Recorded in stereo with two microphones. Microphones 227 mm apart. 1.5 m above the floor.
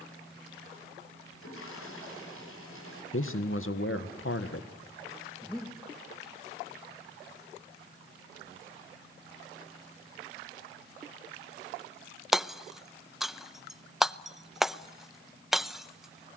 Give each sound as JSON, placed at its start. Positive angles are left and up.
{"t": 1.3, "sound": "a toilet flushing", "side_deg": 70, "distance_m": 6.5}
{"t": 3.1, "sound": "a man speaking", "side_deg": 65, "distance_m": 1.7}
{"t": 5.4, "sound": "breathing", "side_deg": 0, "distance_m": 2.5}
{"t": 12.3, "sound": "hammering", "side_deg": 0, "distance_m": 0.6}